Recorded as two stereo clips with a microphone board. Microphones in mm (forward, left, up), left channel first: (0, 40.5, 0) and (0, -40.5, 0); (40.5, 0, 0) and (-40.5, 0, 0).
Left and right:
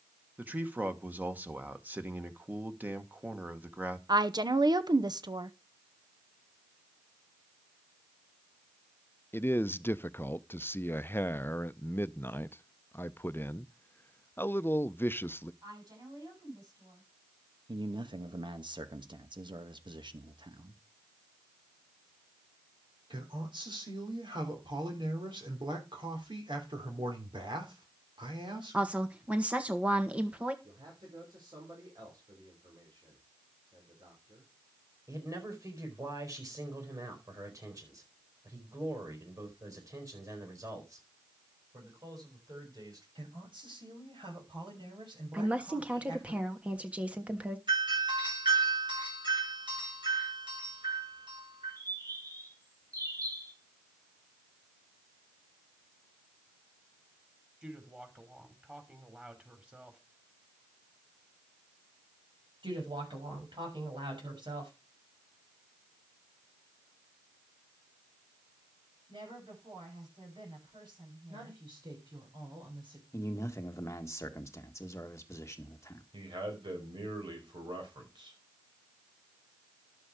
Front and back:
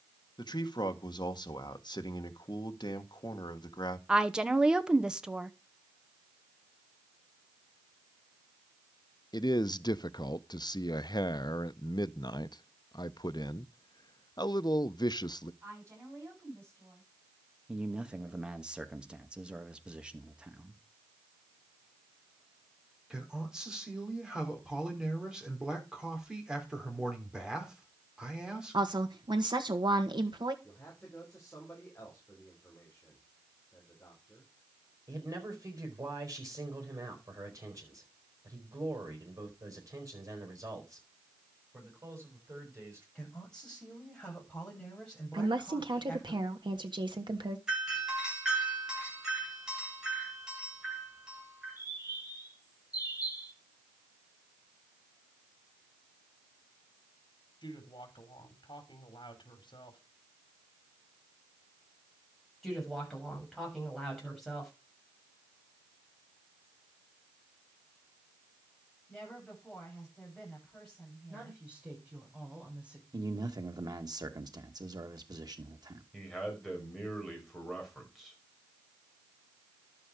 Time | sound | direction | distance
0.4 | a man speaking | 20° right | 1.3 m
4.1 | a woman speaking | 100° right | 0.8 m
9.3 | a man speaking | 30° left | 0.5 m
15.6 | a woman speaking | 125° right | 8 m
17.7 | a man speaking | 100° right | 1.3 m
23.1 | a man speaking | 100° right | 3.5 m
28.7 | a woman speaking | 160° right | 1.6 m
30.6 | a man speaking | 75° right | 6 m
35.1 | a man speaking | 135° right | 4.5 m
41.7 | a man speaking | 120° right | 6.5 m
43.1 | a man speaking | 80° right | 7.5 m
45.3 | a woman speaking | 160° right | 1.5 m
47.7 | a doorbell | 100° right | 8.5 m
51.8 | a bird | 45° right | 3.5 m
57.6 | a woman speaking | 20° right | 4 m
62.6 | a woman speaking | 85° right | 6.5 m
69.1 | a woman speaking | 85° right | 8 m
71.3 | a woman speaking | 105° right | 5.5 m
73.1 | a man speaking | 145° left | 1.6 m
76.1 | a man speaking | 90° right | 5 m